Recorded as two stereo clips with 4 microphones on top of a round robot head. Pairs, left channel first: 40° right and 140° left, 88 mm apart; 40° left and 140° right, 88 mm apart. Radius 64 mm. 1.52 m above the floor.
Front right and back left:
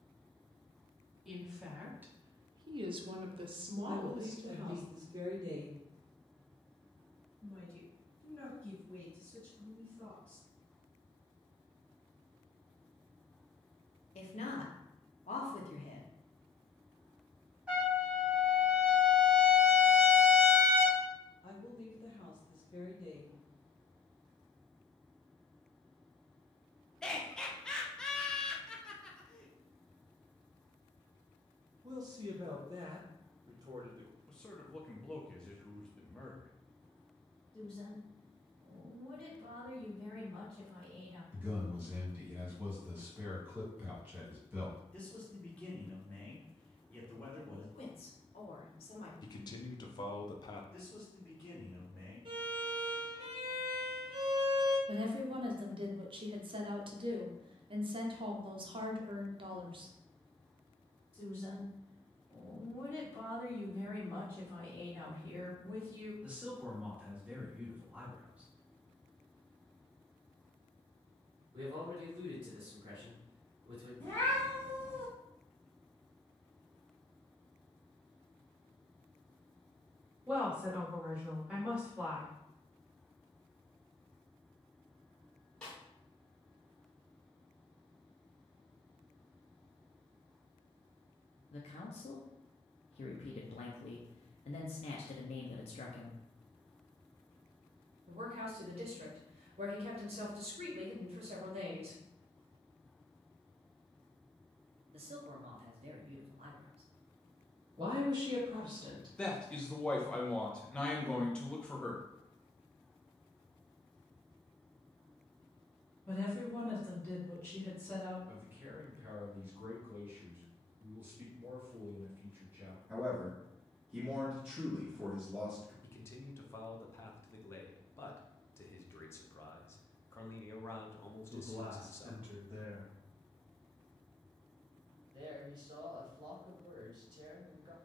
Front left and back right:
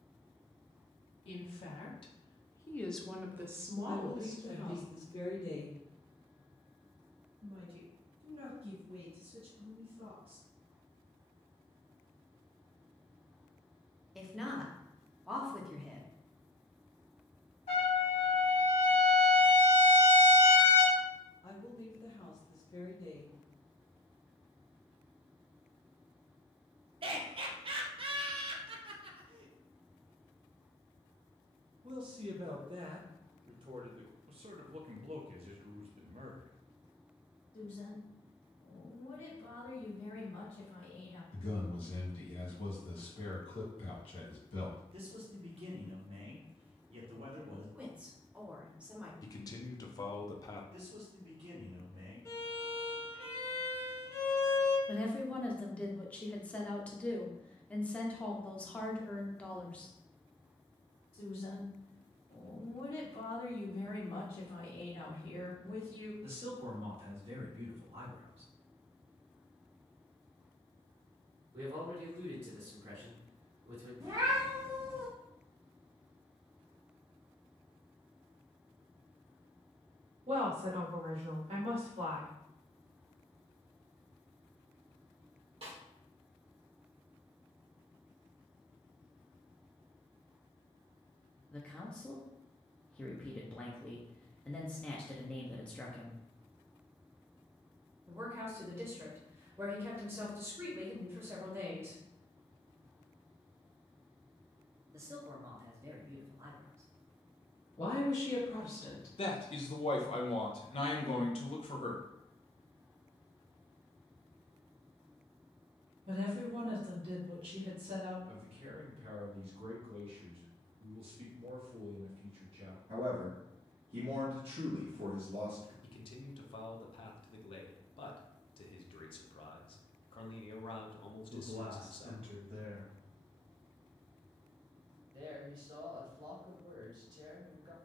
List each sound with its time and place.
1.2 s a woman speaking: 50° left, 1.3 m; by 4.8 s 175° right, 1.7 m
3.9 s a woman speaking: 90° left, 1.0 m
7.4 s a woman speaking: 115° right, 2.0 m
14.2 s a woman speaking: 50° right, 0.7 m
17.7 s a trumpet: 65° left, 1.4 m
21.4 s a woman speaking: 10° right, 1.2 m
27.0 s laughter: 125° right, 0.7 m
31.8 s a man speaking: 175° right, 0.6 m
34.3 s a man speaking: 125° right, 0.6 m
37.5 s a woman speaking: 40° left, 1.6 m
41.3 s a man speaking: 65° left, 1.8 m
44.9 s a man speaking: 120° right, 1.2 m
47.8 s a woman speaking: 60° right, 0.9 m
49.2 s a man speaking: 5° right, 0.7 m
50.7 s a man speaking: 125° right, 1.5 m
52.2 s a violin: 105° left, 0.8 m
54.9 s a woman speaking: 120° left, 0.7 m
61.1 s a woman speaking: 15° left, 1.4 m
66.2 s a man speaking: 145° right, 1.5 m
71.5 s a man speaking: 165° right, 1.5 m
74.0 s a cat meowing: 100° right, 0.7 m
80.3 s a woman speaking: 145° right, 1.6 m
85.6 s a snare drum: 125° right, 1.6 m
91.5 s a man speaking: 35° right, 0.5 m
98.1 s a woman speaking: 160° left, 1.0 m
104.9 s a man speaking: 160° left, 0.7 m
107.8 s a woman speaking: 90° left, 1.1 m
109.2 s a man speaking: 35° left, 0.6 m
116.1 s a woman speaking: 110° right, 1.7 m
118.3 s a man speaking: 150° right, 1.3 m
122.9 s a man speaking: 145° right, 1.2 m
125.8 s a man speaking: 20° left, 0.7 m
131.3 s a man speaking: 150° right, 0.9 m
135.1 s a man speaking: straight behind, 1.5 m